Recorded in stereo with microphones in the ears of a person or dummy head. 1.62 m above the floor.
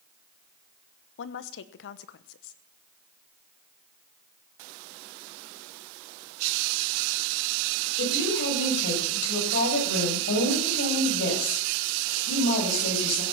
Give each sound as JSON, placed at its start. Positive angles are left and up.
{"t": 1.2, "sound": "a woman speaking", "side_deg": 70, "distance_m": 1.0}
{"t": 8.0, "sound": "a woman speaking", "side_deg": 75, "distance_m": 7.5}